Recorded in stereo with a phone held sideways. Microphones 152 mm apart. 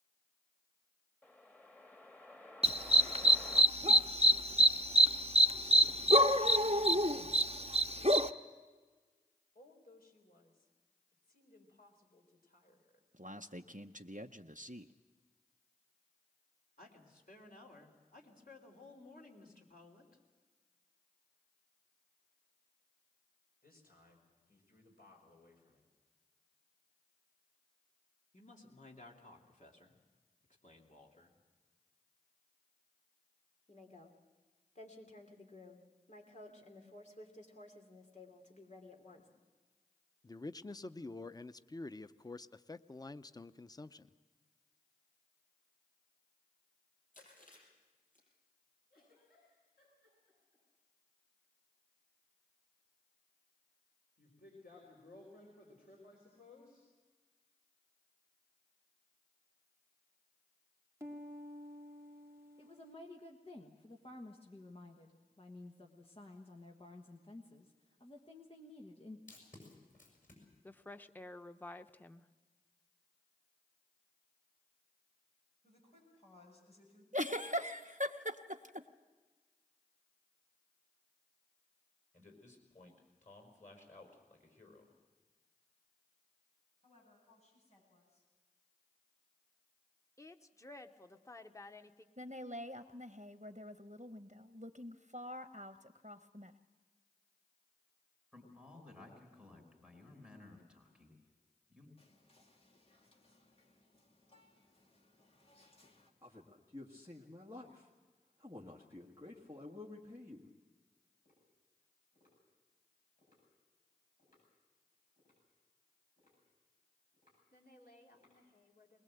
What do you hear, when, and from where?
1.2 s a whoosh: 10° left (ahead or behind), 1.0 m
2.6 s a dog barking: 40° right (ahead or behind), 0.6 m
9.6 s a woman speaking: 80° left, 4 m
13.1 s a man speaking: 55° right (ahead or behind), 0.5 m
16.8 s a woman speaking: 75° left (ahead or behind), 3.5 m
23.6 s a man speaking: 80° left, 5.5 m
28.3 s a man speaking: 55° left (ahead or behind), 2.5 m
33.7 s a woman speaking: 50° left (ahead or behind), 3 m
40.2 s a man speaking: 25° left (ahead or behind), 0.6 m
47.1 s chewing: 60° left (ahead or behind), 7 m
48.9 s a giggle: 85° left, 10 m
54.2 s a woman speaking: 80° left, 4 m
61.0 s a piano: 15° right (ahead or behind), 2 m
62.6 s a woman speaking: 35° left (ahead or behind), 1.4 m
69.3 s tape being pulled: 60° left (ahead or behind), 6.5 m
70.6 s a woman speaking: 10° left (ahead or behind), 0.7 m
75.6 s a woman speaking: 40° left (ahead or behind), 7 m
77.1 s a giggle: 55° right (ahead or behind), 0.7 m
82.1 s a man speaking: 55° left (ahead or behind), 5 m
86.8 s a woman speaking: 45° left (ahead or behind), 9.5 m
90.2 s a woman speaking: 20° left (ahead or behind), 0.9 m
92.2 s a woman speaking: 55° right (ahead or behind), 0.7 m
98.3 s a man speaking: 5° right (ahead or behind), 4 m
102.0 s whispering: 40° left (ahead or behind), 2.5 m
106.2 s a man speaking: 15° right (ahead or behind), 1.7 m
111.2 s tapping: 65° left (ahead or behind), 9 m
117.5 s a woman speaking: 80° left, 3.5 m